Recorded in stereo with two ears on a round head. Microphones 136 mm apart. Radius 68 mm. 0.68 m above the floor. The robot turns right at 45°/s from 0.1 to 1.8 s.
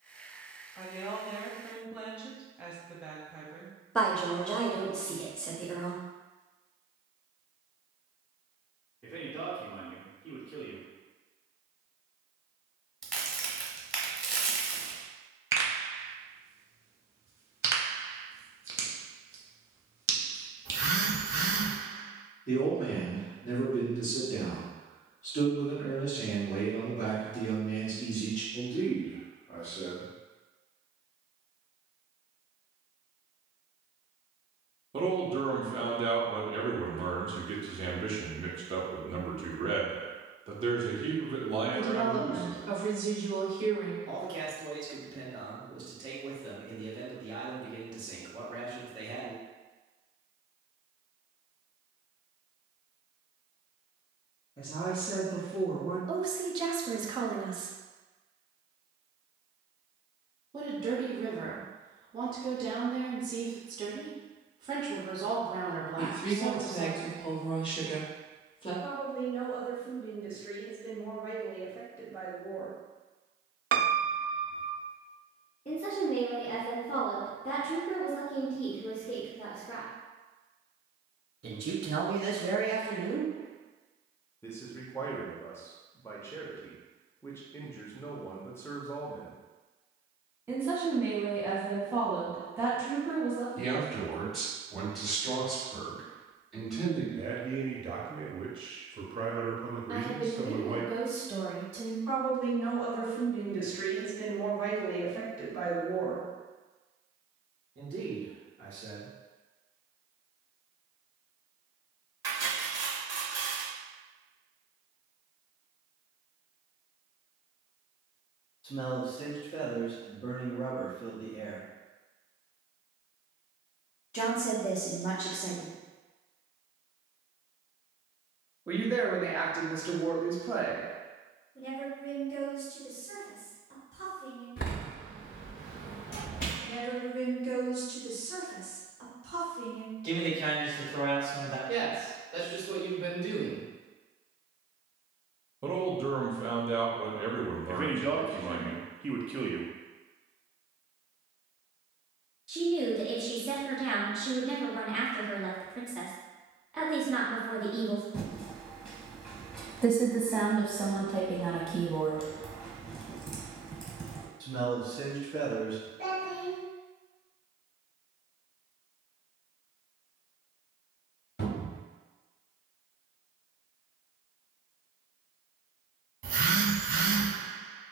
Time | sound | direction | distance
0.8 | a woman speaking | 150° left | 0.8 m
4.0 | a woman speaking | 5° left (ahead or behind) | 0.7 m
9.0 | a man speaking | 5° right (ahead or behind) | 1.3 m
13.0 | a crack | 5° left (ahead or behind) | 0.7 m
15.5 | a pop | 20° right (ahead or behind) | 0.7 m
20.6 | a phone buzzing | 25° right (ahead or behind) | 1.9 m
22.5 | a man speaking | 55° left (ahead or behind) | 1.2 m
28.5 | a man speaking | 30° left (ahead or behind) | 1.2 m
34.9 | a man speaking | 35° right (ahead or behind) | 0.8 m
41.7 | a woman speaking | 50° right (ahead or behind) | 1.1 m
44.1 | a man speaking | 30° right (ahead or behind) | 0.9 m
54.6 | a woman speaking | 35° left (ahead or behind) | 0.9 m
56.1 | a woman speaking | 30° right (ahead or behind) | 0.6 m
60.5 | a woman speaking | 30° right (ahead or behind) | 0.7 m
66.0 | a woman speaking | 35° left (ahead or behind) | 0.9 m
68.8 | a woman speaking | 20° left (ahead or behind) | 0.7 m
73.7 | a piano | 60° right (ahead or behind) | 0.5 m
75.7 | a woman speaking | 45° left (ahead or behind) | 1.1 m
81.4 | a man speaking | 65° right (ahead or behind) | 1.7 m
84.4 | a man speaking | 15° left (ahead or behind) | 0.6 m
90.5 | a woman speaking | 15° right (ahead or behind) | 1.1 m
93.6 | a man speaking | centre (ahead or behind) | 1.5 m
97.2 | a man speaking | 35° right (ahead or behind) | 0.8 m
99.9 | a woman speaking | 20° right (ahead or behind) | 1.1 m
102.1 | a woman speaking | 15° right (ahead or behind) | 2.0 m
107.8 | a man speaking | 60° right (ahead or behind) | 2.0 m
112.2 | cutlery clinking | 25° right (ahead or behind) | 1.6 m
118.6 | a man speaking | 40° left (ahead or behind) | 0.9 m
124.1 | a woman speaking | 55° left (ahead or behind) | 1.1 m
128.7 | a woman speaking | 15° right (ahead or behind) | 0.7 m
131.6 | a woman speaking | 40° left (ahead or behind) | 1.4 m
134.6 | a door slam | 70° left (ahead or behind) | 1.4 m
136.6 | a woman speaking | 45° right (ahead or behind) | 1.8 m
140.0 | a man speaking | 35° right (ahead or behind) | 1.6 m
141.7 | a man speaking | 40° right (ahead or behind) | 1.9 m
145.6 | a man speaking | 20° right (ahead or behind) | 0.6 m
147.7 | a man speaking | 10° right (ahead or behind) | 0.5 m
152.5 | a woman speaking | 5° right (ahead or behind) | 1.1 m
158.1 | typing on a keyboard | 5° left (ahead or behind) | 0.8 m
164.4 | a man speaking | 30° right (ahead or behind) | 1.1 m
166.0 | a child speaking | 55° right (ahead or behind) | 1.6 m
171.4 | a cupboard door | 80° left | 1.3 m
176.2 | a phone buzzing | 60° right (ahead or behind) | 1.2 m